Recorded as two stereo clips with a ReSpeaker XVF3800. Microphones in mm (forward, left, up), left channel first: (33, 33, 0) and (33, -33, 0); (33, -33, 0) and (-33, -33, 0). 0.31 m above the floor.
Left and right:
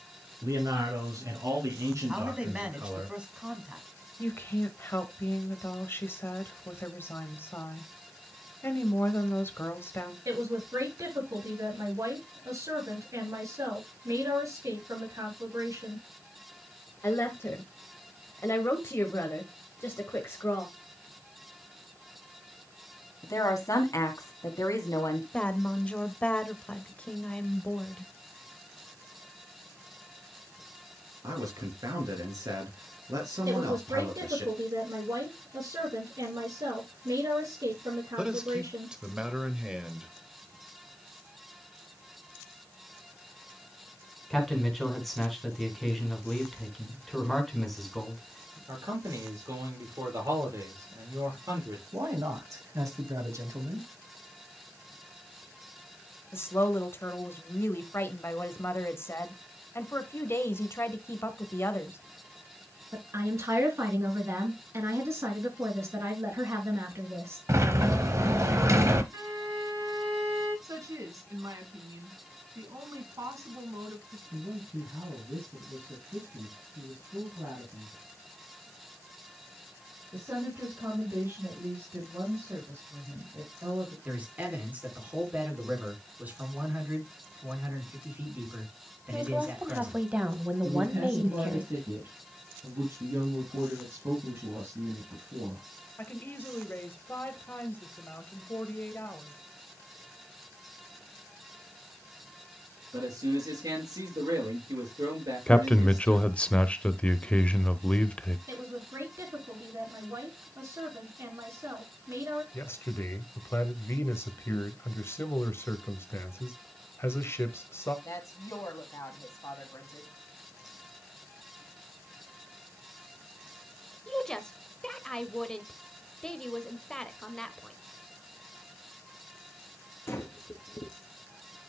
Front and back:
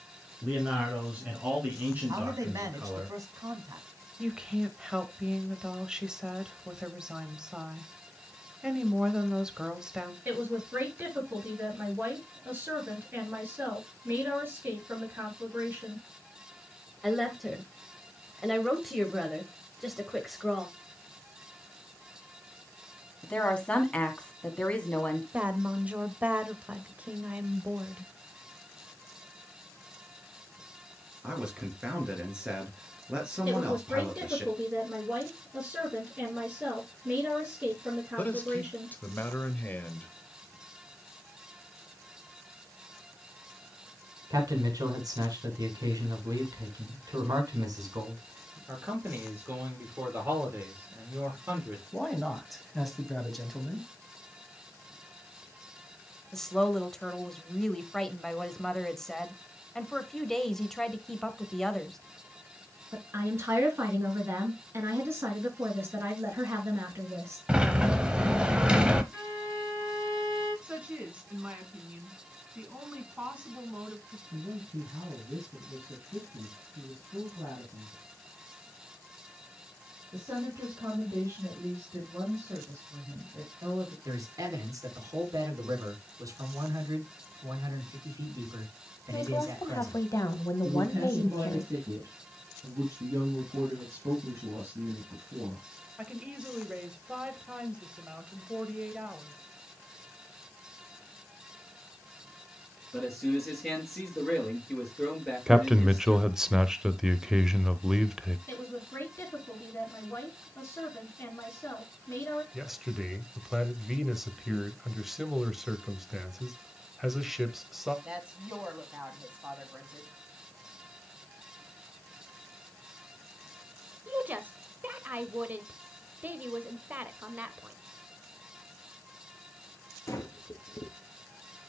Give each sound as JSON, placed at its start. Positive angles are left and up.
{"t": 0.4, "sound": "a man speaking", "azimuth_deg": -105, "distance_m": 5.0}
{"t": 2.1, "sound": "a man speaking", "azimuth_deg": -160, "distance_m": 2.0}
{"t": 4.2, "sound": "a woman speaking", "azimuth_deg": 110, "distance_m": 1.6}
{"t": 10.2, "sound": "a woman speaking", "azimuth_deg": -120, "distance_m": 6.5}
{"t": 17.0, "sound": "a woman speaking", "azimuth_deg": 95, "distance_m": 1.6}
{"t": 23.2, "sound": "a woman speaking", "azimuth_deg": 70, "distance_m": 2.5}
{"t": 25.3, "sound": "a woman speaking", "azimuth_deg": 140, "distance_m": 1.1}
{"t": 31.2, "sound": "a man speaking", "azimuth_deg": -105, "distance_m": 4.5}
{"t": 33.5, "sound": "a woman speaking", "azimuth_deg": -105, "distance_m": 7.0}
{"t": 38.2, "sound": "a man speaking", "azimuth_deg": -25, "distance_m": 1.4}
{"t": 44.3, "sound": "a man speaking", "azimuth_deg": 180, "distance_m": 3.5}
{"t": 48.7, "sound": "a man speaking", "azimuth_deg": -120, "distance_m": 5.5}
{"t": 51.9, "sound": "a man speaking", "azimuth_deg": -90, "distance_m": 2.5}
{"t": 56.3, "sound": "a woman speaking", "azimuth_deg": 80, "distance_m": 1.3}
{"t": 62.9, "sound": "a woman speaking", "azimuth_deg": -130, "distance_m": 4.0}
{"t": 67.5, "sound": "a sliding door", "azimuth_deg": -110, "distance_m": 1.2}
{"t": 69.1, "sound": "a violin", "azimuth_deg": -110, "distance_m": 7.5}
{"t": 70.6, "sound": "a woman speaking", "azimuth_deg": -110, "distance_m": 3.5}
{"t": 74.3, "sound": "a man speaking", "azimuth_deg": -140, "distance_m": 4.5}
{"t": 80.1, "sound": "a woman speaking", "azimuth_deg": -135, "distance_m": 4.5}
{"t": 84.0, "sound": "a man speaking", "azimuth_deg": -155, "distance_m": 3.5}
{"t": 89.1, "sound": "a woman speaking", "azimuth_deg": -25, "distance_m": 1.6}
{"t": 90.6, "sound": "a woman speaking", "azimuth_deg": -135, "distance_m": 4.5}
{"t": 96.0, "sound": "a woman speaking", "azimuth_deg": 115, "distance_m": 1.8}
{"t": 102.9, "sound": "a man speaking", "azimuth_deg": -90, "distance_m": 6.5}
{"t": 105.5, "sound": "a man speaking", "azimuth_deg": 115, "distance_m": 0.9}
{"t": 108.5, "sound": "a woman speaking", "azimuth_deg": -60, "distance_m": 3.0}
{"t": 112.5, "sound": "a man speaking", "azimuth_deg": 100, "distance_m": 1.4}
{"t": 118.0, "sound": "a woman speaking", "azimuth_deg": 110, "distance_m": 2.5}
{"t": 124.1, "sound": "a woman speaking", "azimuth_deg": 160, "distance_m": 0.9}
{"t": 130.1, "sound": "breathing", "azimuth_deg": 40, "distance_m": 2.0}